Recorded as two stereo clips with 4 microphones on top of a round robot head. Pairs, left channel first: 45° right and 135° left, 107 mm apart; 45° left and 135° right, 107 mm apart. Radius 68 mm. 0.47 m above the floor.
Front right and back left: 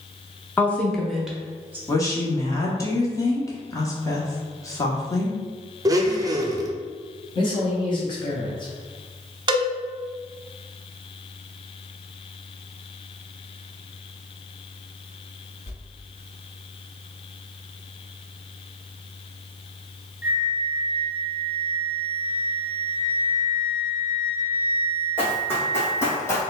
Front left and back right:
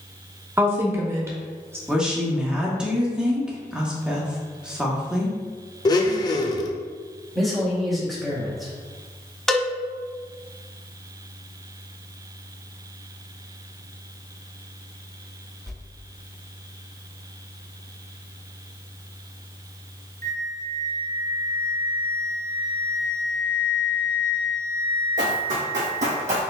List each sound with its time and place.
0.6 s a woman speaking: 95° right, 1.0 m; by 1.8 s 170° right, 1.1 m
1.9 s a woman speaking: 60° right, 1.1 m
5.8 s a blender: 85° left, 0.5 m
7.3 s a man speaking: 45° right, 1.6 m
9.5 s a cowbell: 130° left, 0.8 m
15.7 s a whoosh: 40° right, 0.8 m
20.2 s a flute: 155° right, 0.8 m
25.2 s running footsteps: 115° right, 1.8 m; by 26.4 s 110° right, 1.1 m